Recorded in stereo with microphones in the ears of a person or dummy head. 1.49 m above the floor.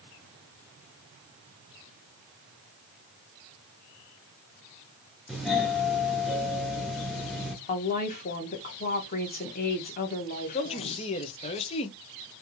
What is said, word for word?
A life form that cooperates and aids other life forms. Don't you see it as thirsty?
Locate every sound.
5.3 s a doorbell: centre (ahead or behind), 0.8 m
7.7 s a woman speaking: 45° left (ahead or behind), 1.1 m
10.5 s a man speaking: 35° left (ahead or behind), 0.7 m